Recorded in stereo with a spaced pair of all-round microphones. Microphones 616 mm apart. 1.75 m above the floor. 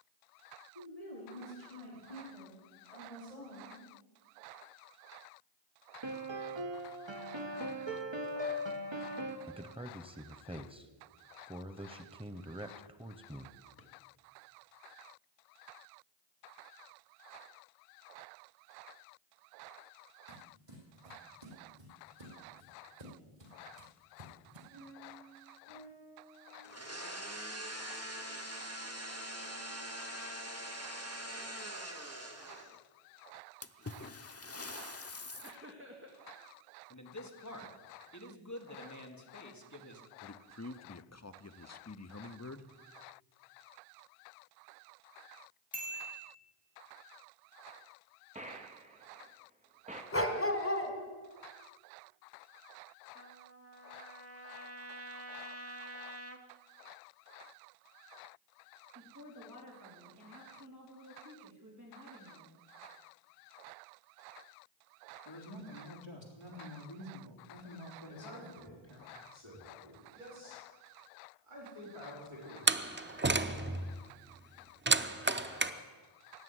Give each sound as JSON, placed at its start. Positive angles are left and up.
{"t": 0.8, "sound": "a woman speaking", "side_deg": 85, "distance_m": 5.0}
{"t": 6.0, "sound": "a piano", "side_deg": -45, "distance_m": 1.4}
{"t": 9.5, "sound": "a man speaking", "side_deg": -10, "distance_m": 0.6}
{"t": 13.8, "sound": "a drawer", "side_deg": 20, "distance_m": 1.3}
{"t": 20.3, "sound": "footsteps", "side_deg": -55, "distance_m": 5.5}
{"t": 24.7, "sound": "a piano", "side_deg": -65, "distance_m": 8.0}
{"t": 26.6, "sound": "a blender", "side_deg": -25, "distance_m": 1.4}
{"t": 33.6, "sound": "a splash", "side_deg": 25, "distance_m": 0.5}
{"t": 35.4, "sound": "laughter", "side_deg": -20, "distance_m": 1.5}
{"t": 36.9, "sound": "a man speaking", "side_deg": 30, "distance_m": 1.8}
{"t": 40.2, "sound": "a man speaking", "side_deg": 25, "distance_m": 0.7}
{"t": 45.7, "sound": "a bicycle bell", "side_deg": 0, "distance_m": 5.0}
{"t": 48.4, "sound": "a gunshot", "side_deg": -10, "distance_m": 1.1}
{"t": 50.1, "sound": "a dog barking", "side_deg": 20, "distance_m": 1.6}
{"t": 53.1, "sound": "a trumpet", "side_deg": -25, "distance_m": 1.0}
{"t": 59.0, "sound": "a woman speaking", "side_deg": -30, "distance_m": 4.0}
{"t": 65.2, "sound": "a man speaking", "side_deg": 45, "distance_m": 3.5}
{"t": 68.1, "sound": "a man speaking", "side_deg": -50, "distance_m": 6.0}
{"t": 72.7, "sound": "a door slam", "side_deg": -20, "distance_m": 0.5}